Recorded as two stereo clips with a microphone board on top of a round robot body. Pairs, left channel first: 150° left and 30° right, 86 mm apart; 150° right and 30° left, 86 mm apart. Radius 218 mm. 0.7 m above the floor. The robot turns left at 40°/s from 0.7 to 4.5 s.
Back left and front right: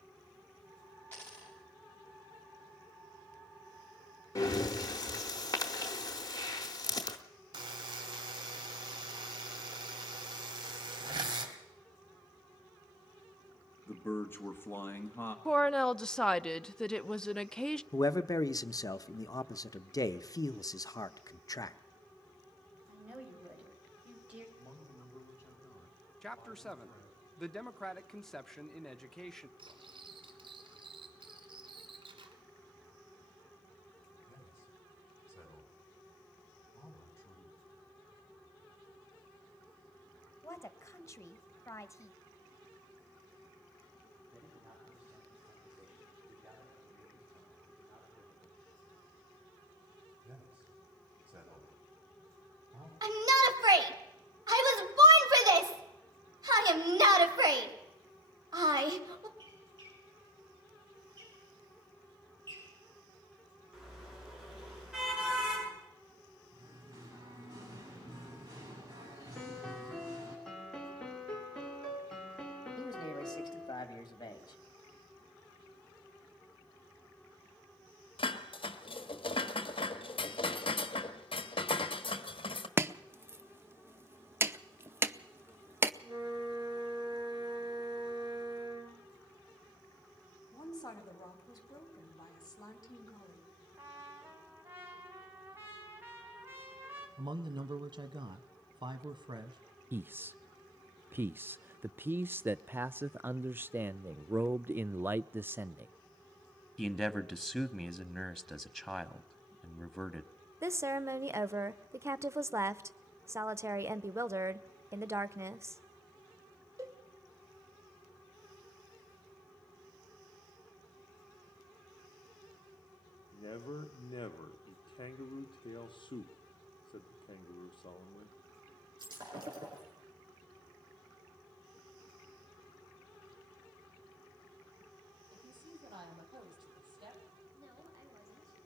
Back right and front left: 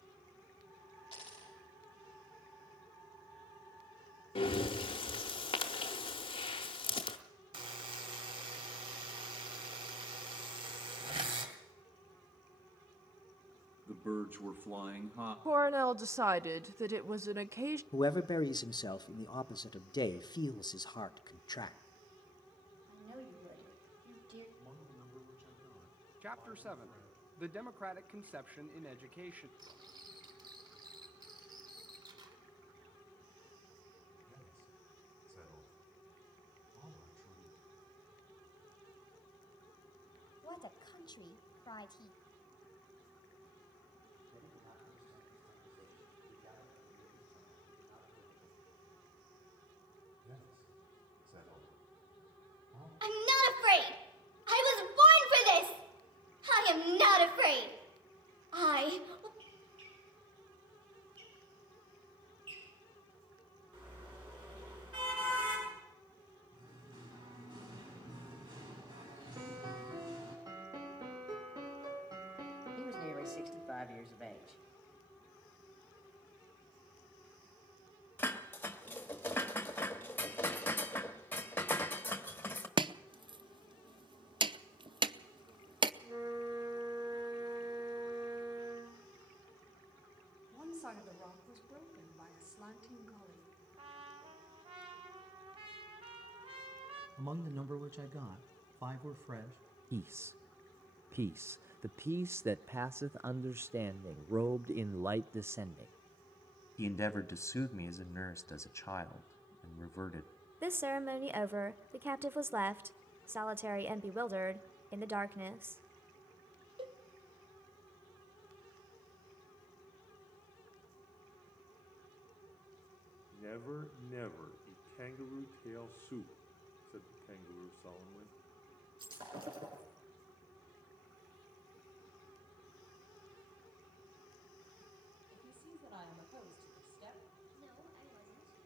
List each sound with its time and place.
1.1 s a dropped coin: 140° right, 6 m; by 1.5 s 160° right, 6 m
4.3 s breathing: 155° right, 0.7 m; by 7.2 s 160° right, 0.7 m
7.5 s a buzzer: 10° left, 2 m
13.9 s a man speaking: 90° left, 1.8 m
15.4 s a woman speaking: 70° left, 0.8 m
17.9 s a man speaking: 170° right, 0.8 m
22.9 s a woman speaking: 45° left, 6.5 m
24.6 s a man speaking: 95° left, 7.5 m
26.2 s a man speaking: 75° left, 1.1 m
29.6 s cutlery clinking: 5° right, 1.7 m
34.3 s a man speaking: 90° left, 7 m
40.4 s a woman speaking: 160° right, 1.3 m
44.3 s a man speaking: 45° left, 7.5 m
50.2 s a man speaking: 45° left, 4.5 m
53.0 s a shout: 15° left, 2.5 m
59.4 s a squeak: 15° left, 7.5 m
63.7 s a car horn: 55° left, 8 m
66.5 s singing: 20° left, 8 m
69.4 s a piano: 70° left, 3 m
72.8 s a man speaking: 115° left, 2.5 m
78.2 s dishes clattering: 140° left, 1.2 m
82.8 s chopping: 30° left, 0.8 m
86.0 s a flute: 5° left, 3.5 m
90.5 s a woman speaking: 110° left, 3 m
93.8 s a trumpet: 35° left, 2 m
97.2 s a man speaking: 15° right, 1.3 m
99.9 s a man speaking: 10° left, 0.5 m
106.8 s a man speaking: 125° right, 1.1 m
110.6 s a woman speaking: 10° right, 0.9 m
116.8 s a cowbell: 25° left, 1.2 m
123.3 s a man speaking: 145° left, 1.0 m
129.0 s breaking glass: 10° left, 6.5 m
135.3 s a woman speaking: 5° left, 5 m
137.5 s a woman speaking: 20° left, 4 m